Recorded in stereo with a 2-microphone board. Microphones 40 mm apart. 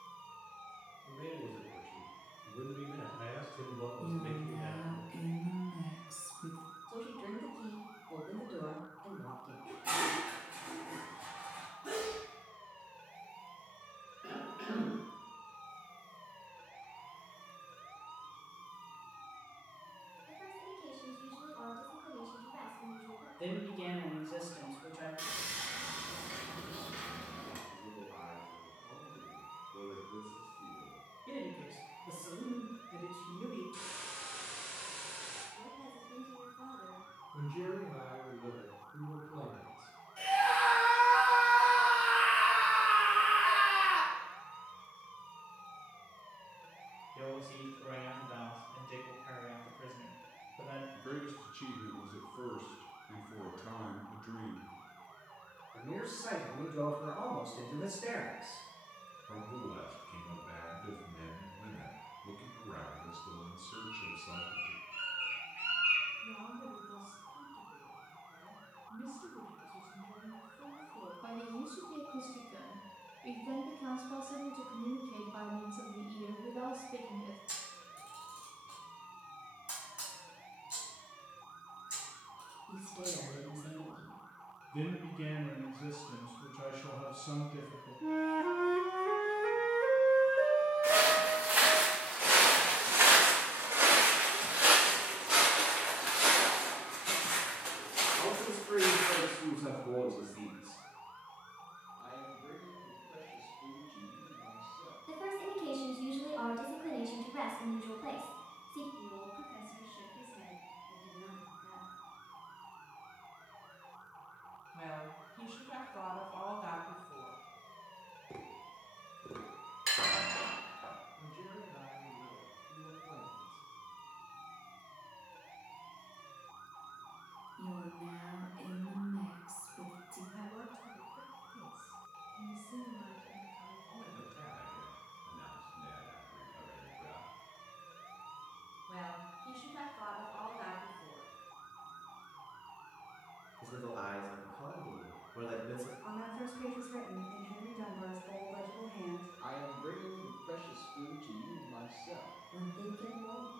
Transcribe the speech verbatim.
When was it watching? When we met, I asked him what was You making him are now happy. in the mix with So she turned the key, opened the door, and walked in. The first indications usually are disinclination to rest and usual purpose. Then began an existence which I Little eyes of wonder. Well, if this is steel. In any case, the saloon and its humiliating. What has it been to your father? When Jerry and I were little, we were playmates. Bill was seen throwing out the balance, and Dick will carry out the prisoner. But then, The greatest achievement was at first, and for a time, a dream. The mere sight of me drove her almost into hysterics. From the left came a band of men and women, looking around as though in search of something. Now the Wiggles Mister Wiggles was enjoying a full floor. By the use of the acoustic gun, it then becomes possible to communicate by means of the ear without speaking it. He stared insanely. Then began an existence which I shall have some difficulty. Also strange folks have goals as these. I am bringing the precious food to you myself. The first indications usually are disinclination to rest in the usual place. See, the old professor shook his head and did not look up. Well, he should have thought of all that before. When Jerry and I were little, we were playmates. You're now in the mix with T. I worked at a quick pace, and the sooner I can become Oh, and the tag, announced Ned after recovering his breath. Well, he should have thought of all that before. His little eyes on the column were like bits of. On that first page was written in Henry Dunbar's bold, legible hand. I am bringing the precious food to you myself. When thinking, well,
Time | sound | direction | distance
1.1 | a man speaking | 40° right (ahead or behind) | 1.8 m
4.0 | a woman speaking | centre (ahead or behind) | 1.2 m
6.9 | a woman speaking | 15° right (ahead or behind) | 1.8 m
9.7 | dishes clattering | 30° right (ahead or behind) | 1.7 m
11.8 | a sneeze | 30° right (ahead or behind) | 1.8 m
14.2 | a cough | 25° right (ahead or behind) | 1.4 m
20.3 | a woman speaking | 15° right (ahead or behind) | 1.7 m
23.4 | a man speaking | centre (ahead or behind) | 1.6 m
25.2 | sawing | 35° right (ahead or behind) | 1.4 m
27.7 | a man speaking | 25° right (ahead or behind) | 1.4 m
31.3 | a man speaking | 25° right (ahead or behind) | 1.1 m
33.7 | a hiss | 5° left (ahead or behind) | 1.7 m
35.5 | a woman speaking | 40° right (ahead or behind) | 1.4 m
37.3 | a man speaking | 5° right (ahead or behind) | 1.2 m
40.2 | a scream | 20° left (ahead or behind) | 1.1 m
47.1 | a man speaking | 20° right (ahead or behind) | 1.2 m
50.9 | a man speaking | 15° left (ahead or behind) | 1.5 m
55.7 | a man speaking | 15° right (ahead or behind) | 2.0 m
59.3 | a man speaking | centre (ahead or behind) | 1.2 m
63.7 | a bird | 55° right (ahead or behind) | 1.1 m
66.2 | a woman speaking | 25° right (ahead or behind) | 1.1 m
71.2 | a woman speaking | 30° right (ahead or behind) | 1.3 m
77.5 | a camera shutter | 25° right (ahead or behind) | 1.9 m
82.7 | a woman speaking | 20° right (ahead or behind) | 1.1 m
84.7 | a man speaking | 20° left (ahead or behind) | 1.2 m
88.0 | a flute | 5° right (ahead or behind) | 0.5 m
90.8 | footsteps | 80° right | 1.2 m
92.2 | footsteps | 60° right (ahead or behind) | 1.5 m
98.2 | a man speaking | 30° right (ahead or behind) | 1.3 m
102.0 | a man speaking | 30° right (ahead or behind) | 1.4 m
105.1 | a woman speaking | 15° right (ahead or behind) | 1.1 m
109.0 | a woman speaking | 25° right (ahead or behind) | 1.5 m
114.7 | a woman speaking | 20° left (ahead or behind) | 1.3 m
118.3 | tapping | 25° left (ahead or behind) | 0.6 m
119.9 | dishes clattering | 5° right (ahead or behind) | 1.5 m
121.2 | a man speaking | 20° right (ahead or behind) | 1.2 m
127.6 | a woman speaking | 20° right (ahead or behind) | 1.5 m
130.3 | a woman speaking | 10° left (ahead or behind) | 1.2 m
133.9 | a man speaking | 5° right (ahead or behind) | 1.7 m
138.9 | a woman speaking | 5° left (ahead or behind) | 1.7 m
143.6 | a man speaking | 10° right (ahead or behind) | 1.1 m
146.0 | a woman speaking | 20° right (ahead or behind) | 1.0 m
149.4 | a man speaking | 20° right (ahead or behind) | 1.7 m
152.5 | a woman speaking | 5° right (ahead or behind) | 2.0 m